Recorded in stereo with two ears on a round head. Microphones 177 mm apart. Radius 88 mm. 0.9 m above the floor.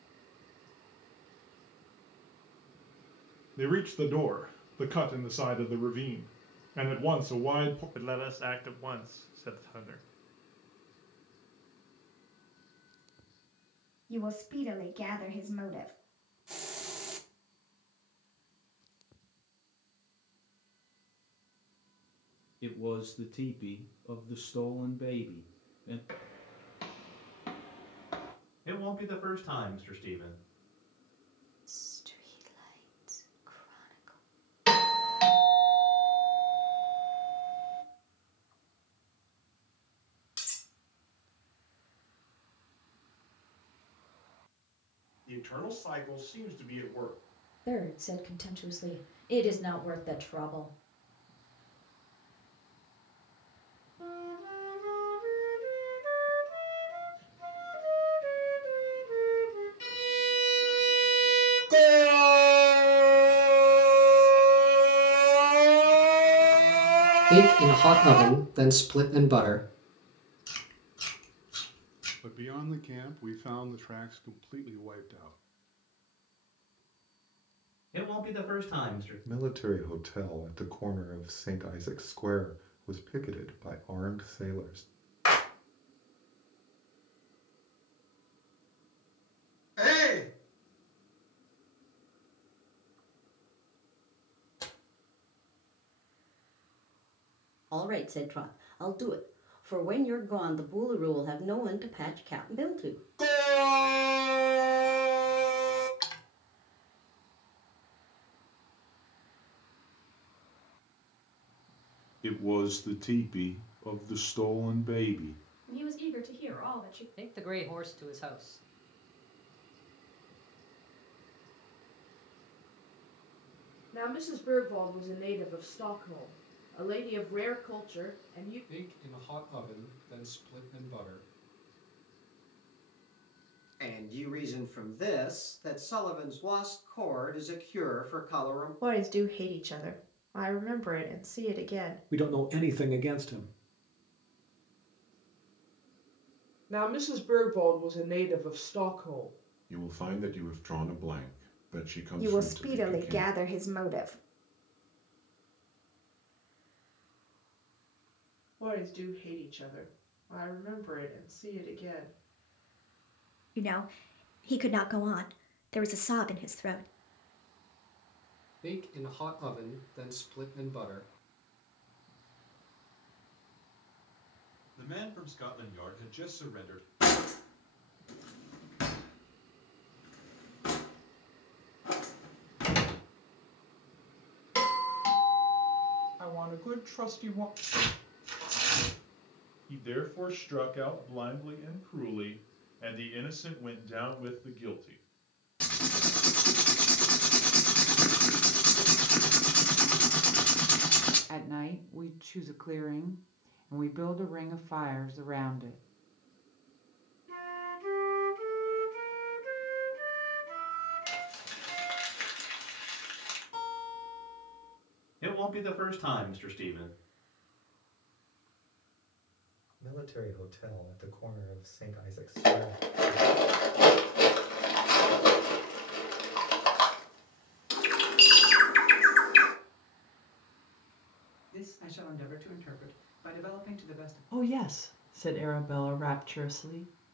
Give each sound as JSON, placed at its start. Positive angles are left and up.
{"t": 3.6, "sound": "a man speaking", "side_deg": -10, "distance_m": 0.6}
{"t": 8.0, "sound": "a man speaking", "side_deg": -10, "distance_m": 0.6}
{"t": 14.1, "sound": "a woman speaking", "side_deg": 5, "distance_m": 1.4}
{"t": 16.5, "sound": "a hiss", "side_deg": -5, "distance_m": 0.6}
{"t": 22.6, "sound": "a man speaking", "side_deg": 60, "distance_m": 0.6}
{"t": 26.1, "sound": "footsteps", "side_deg": 60, "distance_m": 1.7}
{"t": 28.6, "sound": "a man speaking", "side_deg": 65, "distance_m": 2.0}
{"t": 31.7, "sound": "whispering", "side_deg": -20, "distance_m": 0.6}
{"t": 34.7, "sound": "a doorbell", "side_deg": 5, "distance_m": 0.8}
{"t": 40.4, "sound": "cutlery clinking", "side_deg": 60, "distance_m": 1.2}
{"t": 45.3, "sound": "a man speaking", "side_deg": 75, "distance_m": 2.5}
{"t": 47.7, "sound": "a woman speaking", "side_deg": 50, "distance_m": 1.4}
{"t": 54.0, "sound": "a flute", "side_deg": -20, "distance_m": 0.7}
{"t": 59.8, "sound": "a violin", "side_deg": 65, "distance_m": 2.5}
{"t": 61.7, "sound": "a shout", "side_deg": -45, "distance_m": 0.7}
{"t": 67.3, "sound": "a man speaking", "side_deg": -25, "distance_m": 1.1}
{"t": 70.5, "sound": "chewing", "side_deg": 20, "distance_m": 0.9}
{"t": 72.2, "sound": "a man speaking", "side_deg": -25, "distance_m": 0.5}
{"t": 77.9, "sound": "a man speaking", "side_deg": 80, "distance_m": 2.0}
{"t": 79.2, "sound": "a man speaking", "side_deg": -5, "distance_m": 0.8}
{"t": 85.2, "sound": "a clap", "side_deg": 80, "distance_m": 1.3}
{"t": 89.8, "sound": "a shout", "side_deg": 65, "distance_m": 1.7}
{"t": 94.6, "sound": "tearing paper", "side_deg": 15, "distance_m": 0.6}
{"t": 97.7, "sound": "a woman speaking", "side_deg": -15, "distance_m": 0.9}
{"t": 103.2, "sound": "a shout", "side_deg": 0, "distance_m": 0.9}
{"t": 106.0, "sound": "a splash", "side_deg": 20, "distance_m": 0.5}
{"t": 112.2, "sound": "a man speaking", "side_deg": 20, "distance_m": 0.6}
{"t": 115.7, "sound": "a woman speaking", "side_deg": 70, "distance_m": 2.5}
{"t": 117.2, "sound": "a man speaking", "side_deg": 0, "distance_m": 0.8}
{"t": 123.9, "sound": "a woman speaking", "side_deg": 55, "distance_m": 1.0}
{"t": 128.7, "sound": "a man speaking", "side_deg": 75, "distance_m": 2.5}
{"t": 133.8, "sound": "a man speaking", "side_deg": 55, "distance_m": 1.7}
{"t": 138.8, "sound": "a woman speaking", "side_deg": -15, "distance_m": 0.9}
{"t": 142.1, "sound": "a man speaking", "side_deg": -25, "distance_m": 0.6}
{"t": 146.7, "sound": "a woman speaking", "side_deg": -25, "distance_m": 0.7}
{"t": 149.7, "sound": "a man speaking", "side_deg": -10, "distance_m": 0.8}
{"t": 152.2, "sound": "a woman speaking", "side_deg": -15, "distance_m": 0.7}
{"t": 158.6, "sound": "a woman speaking", "side_deg": 70, "distance_m": 2.0}
{"t": 163.6, "sound": "a woman speaking", "side_deg": 45, "distance_m": 0.5}
{"t": 168.6, "sound": "a man speaking", "side_deg": 0, "distance_m": 0.8}
{"t": 174.8, "sound": "a man speaking", "side_deg": 70, "distance_m": 2.0}
{"t": 177.0, "sound": "cutlery clinking", "side_deg": 65, "distance_m": 0.7}
{"t": 182.6, "sound": "a door slam", "side_deg": 30, "distance_m": 0.8}
{"t": 184.6, "sound": "a doorbell", "side_deg": 10, "distance_m": 0.9}
{"t": 186.2, "sound": "a woman speaking", "side_deg": -20, "distance_m": 1.0}
{"t": 187.6, "sound": "tearing paper", "side_deg": -25, "distance_m": 1.1}
{"t": 189.7, "sound": "a man speaking", "side_deg": 5, "distance_m": 0.9}
{"t": 195.6, "sound": "writing", "side_deg": 5, "distance_m": 0.5}
{"t": 201.3, "sound": "a woman speaking", "side_deg": -15, "distance_m": 0.6}
{"t": 207.3, "sound": "a flute", "side_deg": -55, "distance_m": 0.9}
{"t": 211.1, "sound": "crumpling", "side_deg": 65, "distance_m": 1.3}
{"t": 213.5, "sound": "a guitar", "side_deg": 70, "distance_m": 2.0}
{"t": 215.2, "sound": "a man speaking", "side_deg": 65, "distance_m": 1.9}
{"t": 219.8, "sound": "a man speaking", "side_deg": 80, "distance_m": 2.5}
{"t": 222.4, "sound": "dishes clattering", "side_deg": 45, "distance_m": 0.9}
{"t": 227.7, "sound": "a bird", "side_deg": 65, "distance_m": 0.6}
{"t": 231.5, "sound": "a man speaking", "side_deg": 70, "distance_m": 1.9}
{"t": 234.3, "sound": "a woman speaking", "side_deg": 10, "distance_m": 0.7}